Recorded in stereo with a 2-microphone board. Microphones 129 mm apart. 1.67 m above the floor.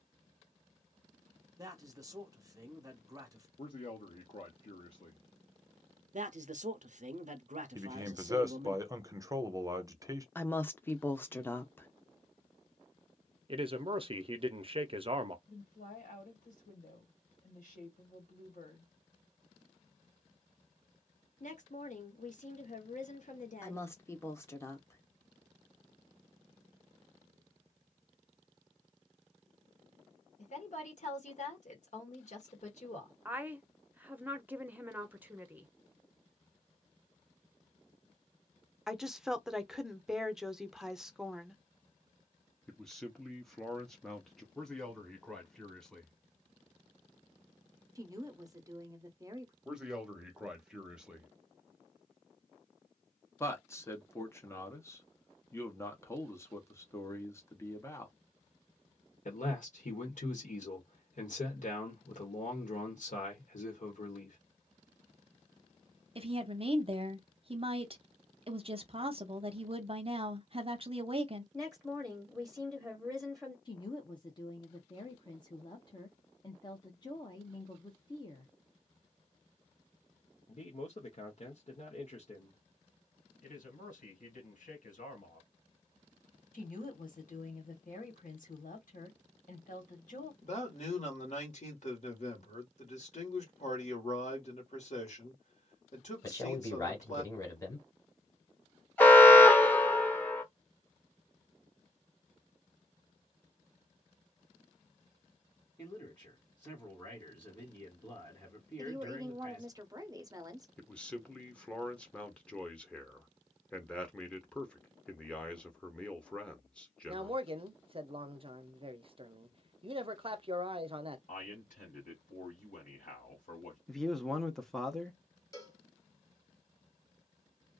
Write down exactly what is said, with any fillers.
That is the sort of thing that gratifies... Where's the elder? He cried furiously. That is the sort of thing that gratifies... He became possessed by uncontrollable agitation. I must be bolstered up. It is a mercy he didn't shake his arm off. Then fly out of this window in the shape of a bluebird. Next morning, we seem to have risen from the dead. I must be bolstered up. If anybody tells you that, it's only just to put you off. I have not given him an opportunity. I just felt that I couldn't bear Josie Pye's scorn. It was simply Florence Mountjoy. Where's the elder? He cried furiously. She knew it was the doing of the fairy. Where's the elder? He cried furiously. But, said Fortunatus, you have not told us what the story is to be about. At last he went to his easel and sat down with a long-drawn sigh as if of relief. If he had remained there, he might... It was just possible that he would by now have actually awakened. Next morning, we seem to have risen from... She knew it was the doing of the fairy prince who loved her and felt a joy mingled with fear. Indeed, most of the contents did not interest him. It is a mercy he didn't shake his arm off. She knew it was the doing of the fairy prince who loved her and felt a joy. About noon on the nineteenth of November, the distinguished party arrived in a procession and took seats on the platform. But shall we be right in getting rid of them? In literature, several writers of Indian blood have appeared during the past... You were eating one of Mister Burnley's melons. It was simply Florence Mountjoy's hair, and that made it perfect in the eyes of her male friends. Generally. Now, Morgan, said Long John very sternly, you never clapped your eyes on that. I intended it for you anyhow, for what... If he was one with the Father...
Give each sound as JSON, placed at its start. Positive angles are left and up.
{"t": 1.6, "sound": "a man speaking", "side_deg": -25, "distance_m": 0.9}
{"t": 3.6, "sound": "a man speaking", "side_deg": 55, "distance_m": 0.8}
{"t": 6.1, "sound": "a man speaking", "side_deg": -65, "distance_m": 0.5}
{"t": 7.8, "sound": "a man speaking", "side_deg": -25, "distance_m": 0.6}
{"t": 10.3, "sound": "a woman speaking", "side_deg": 15, "distance_m": 0.5}
{"t": 13.5, "sound": "a man speaking", "side_deg": -45, "distance_m": 0.5}
{"t": 15.5, "sound": "a woman speaking", "side_deg": 80, "distance_m": 1.5}
{"t": 21.4, "sound": "a woman speaking", "side_deg": 65, "distance_m": 0.9}
{"t": 23.6, "sound": "a woman speaking", "side_deg": 20, "distance_m": 0.8}
{"t": 30.4, "sound": "a woman speaking", "side_deg": 60, "distance_m": 1.2}
{"t": 33.2, "sound": "a woman speaking", "side_deg": -15, "distance_m": 0.6}
{"t": 38.9, "sound": "a woman speaking", "side_deg": -5, "distance_m": 0.5}
{"t": 42.7, "sound": "a man speaking", "side_deg": 5, "distance_m": 0.5}
{"t": 44.5, "sound": "a man speaking", "side_deg": 5, "distance_m": 1.1}
{"t": 48.0, "sound": "a woman speaking", "side_deg": -25, "distance_m": 0.7}
{"t": 49.6, "sound": "a man speaking", "side_deg": -5, "distance_m": 0.9}
{"t": 53.4, "sound": "a man speaking", "side_deg": 20, "distance_m": 0.8}
{"t": 59.2, "sound": "a man speaking", "side_deg": 70, "distance_m": 1.1}
{"t": 66.2, "sound": "a woman speaking", "side_deg": -45, "distance_m": 0.6}
{"t": 71.5, "sound": "a woman speaking", "side_deg": 5, "distance_m": 0.9}
{"t": 73.7, "sound": "a woman speaking", "side_deg": 35, "distance_m": 0.6}
{"t": 80.5, "sound": "a man speaking", "side_deg": 55, "distance_m": 0.7}
{"t": 83.4, "sound": "a man speaking", "side_deg": 70, "distance_m": 1.6}
{"t": 86.5, "sound": "a woman speaking", "side_deg": 80, "distance_m": 1.4}
{"t": 90.4, "sound": "a man speaking", "side_deg": 60, "distance_m": 1.3}
{"t": 96.2, "sound": "a man speaking", "side_deg": 25, "distance_m": 1.3}
{"t": 99.0, "sound": "an alarm", "side_deg": 15, "distance_m": 0.8}
{"t": 105.8, "sound": "a man speaking", "side_deg": 15, "distance_m": 1.3}
{"t": 108.8, "sound": "a woman speaking", "side_deg": -25, "distance_m": 0.7}
{"t": 110.8, "sound": "a man speaking", "side_deg": 10, "distance_m": 0.6}
{"t": 117.1, "sound": "a man speaking", "side_deg": -45, "distance_m": 0.5}
{"t": 121.3, "sound": "a man speaking", "side_deg": 70, "distance_m": 1.4}
{"t": 123.9, "sound": "a man speaking", "side_deg": 5, "distance_m": 0.5}
{"t": 125.5, "sound": "a cowbell", "side_deg": 25, "distance_m": 1.2}